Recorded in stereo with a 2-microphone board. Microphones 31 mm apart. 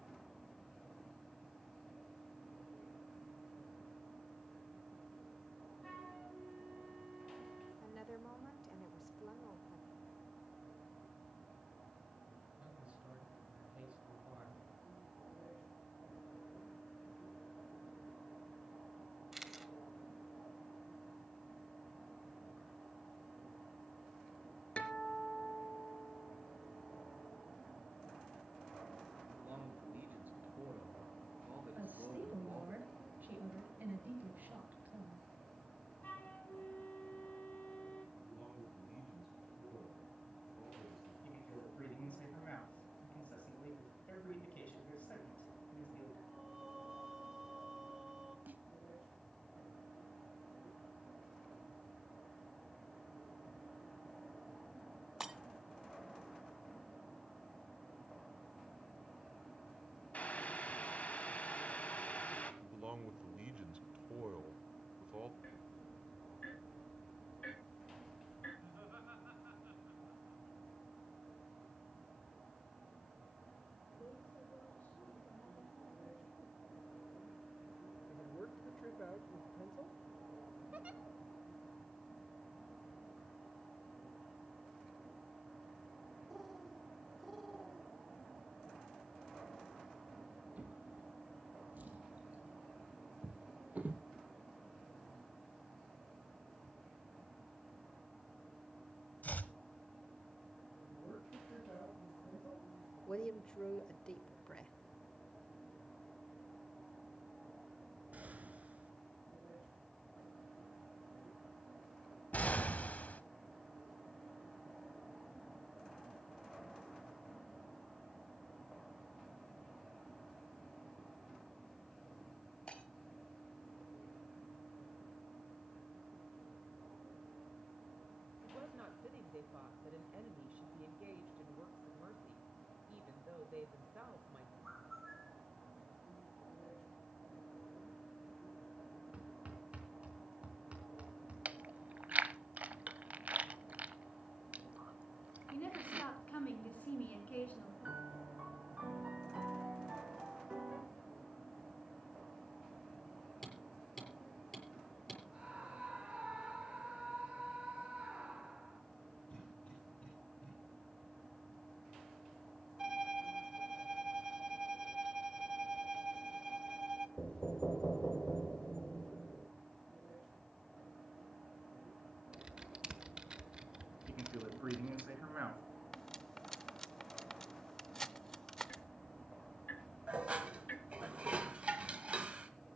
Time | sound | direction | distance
5.8 | a flute | 5° left (ahead or behind) | 6 m
7.8 | a woman speaking | centre (ahead or behind) | 0.9 m
12.6 | a man speaking | 40° right (ahead or behind) | 5.5 m
19.3 | a camera shutter | 5° right (ahead or behind) | 1.3 m
24.8 | a guitar | 40° left (ahead or behind) | 2.5 m
29.3 | a man speaking | 70° right (ahead or behind) | 5 m
31.8 | a woman speaking | 70° right (ahead or behind) | 6.5 m
36.0 | a flute | 65° left (ahead or behind) | 2.5 m
38.1 | a man speaking | 10° right (ahead or behind) | 8.5 m
41.2 | a man speaking | 45° left (ahead or behind) | 9 m
46.3 | singing | 20° right (ahead or behind) | 1.5 m
48.5 | a snare drum | 80° right | 0.7 m
55.2 | breaking glass | 15° right (ahead or behind) | 1.1 m
60.1 | boiling | 50° left (ahead or behind) | 1.7 m
62.6 | a man speaking | 35° right (ahead or behind) | 0.9 m
65.4 | ticking | 40° left (ahead or behind) | 9 m
68.6 | laughter | 70° right (ahead or behind) | 5.5 m
73.9 | a woman speaking | 35° left (ahead or behind) | 6.5 m
78.1 | a woman speaking | 20° left (ahead or behind) | 0.9 m
80.7 | a giggle | 45° right (ahead or behind) | 1.0 m
86.3 | a bird | centre (ahead or behind) | 1.3 m
90.6 | a drawer | 60° right (ahead or behind) | 3.5 m
99.2 | chopping | 65° left (ahead or behind) | 0.8 m
100.8 | a woman speaking | 35° left (ahead or behind) | 10 m
103.1 | a woman speaking | 30° left (ahead or behind) | 1.0 m
108.1 | an explosion | 55° right (ahead or behind) | 1.1 m
112.3 | an explosion | 60° left (ahead or behind) | 0.8 m
122.7 | breaking glass | 35° left (ahead or behind) | 2.5 m
128.4 | a woman speaking | 50° right (ahead or behind) | 1.2 m
134.6 | a bird | centre (ahead or behind) | 2.5 m
139.1 | hammering | 45° right (ahead or behind) | 4.5 m
141.4 | chewing | 55° right (ahead or behind) | 0.6 m
145.5 | a woman speaking | 55° left (ahead or behind) | 4.5 m
147.8 | a piano | 40° right (ahead or behind) | 4.5 m
153.4 | hammering | 10° left (ahead or behind) | 7 m
155.3 | a scream | 40° right (ahead or behind) | 5.5 m
159.3 | a cough | 40° left (ahead or behind) | 9.5 m
162.8 | a violin | 20° right (ahead or behind) | 1.5 m
167.2 | knocking | 35° left (ahead or behind) | 1.3 m
172.3 | typing on a keyboard | 30° right (ahead or behind) | 1.1 m
174.1 | a man speaking | 70° right (ahead or behind) | 3.5 m
175.9 | cutlery clinking | 20° left (ahead or behind) | 0.6 m
178.7 | ticking | 70° left (ahead or behind) | 1.3 m
180.1 | dishes clattering | 40° right (ahead or behind) | 1.6 m